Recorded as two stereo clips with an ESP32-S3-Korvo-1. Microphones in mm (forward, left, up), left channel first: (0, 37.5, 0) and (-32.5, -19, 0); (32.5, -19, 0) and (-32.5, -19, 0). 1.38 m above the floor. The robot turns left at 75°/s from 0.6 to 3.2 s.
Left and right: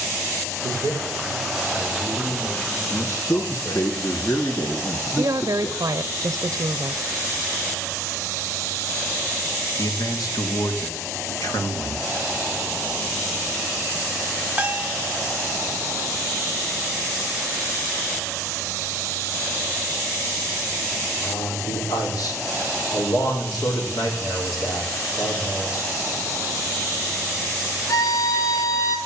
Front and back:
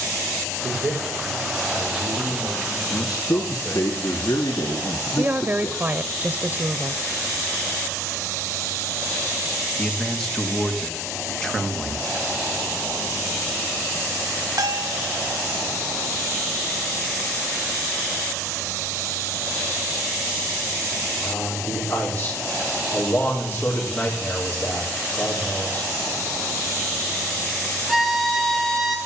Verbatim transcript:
The spoken space is very good. We are very quiet, just the two of us. He advanced towards it, trembling. Uh, the, uh, a long and sordid nightmare was that. God knows.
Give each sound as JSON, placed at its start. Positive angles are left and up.
{"t": 0.6, "sound": "a man speaking", "azimuth_deg": -100, "distance_m": 5.0}
{"t": 2.9, "sound": "a man speaking", "azimuth_deg": 40, "distance_m": 1.3}
{"t": 5.2, "sound": "a woman speaking", "azimuth_deg": -130, "distance_m": 0.7}
{"t": 9.8, "sound": "a man speaking", "azimuth_deg": 80, "distance_m": 1.9}
{"t": 14.6, "sound": "a bell", "azimuth_deg": 175, "distance_m": 0.8}
{"t": 21.2, "sound": "a man speaking", "azimuth_deg": 55, "distance_m": 4.5}
{"t": 27.9, "sound": "a violin", "azimuth_deg": 90, "distance_m": 1.5}